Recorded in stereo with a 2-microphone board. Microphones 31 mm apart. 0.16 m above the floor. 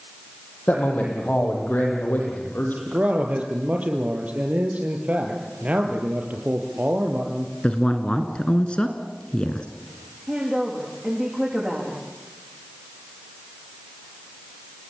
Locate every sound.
0.7 s a man speaking: 65° left (ahead or behind), 7.5 m; by 2.8 s 75° left (ahead or behind), 8 m
2.9 s a man speaking: 55° right (ahead or behind), 4 m
7.6 s a man speaking: 35° left (ahead or behind), 1.8 m
10.3 s a woman speaking: 15° right (ahead or behind), 7 m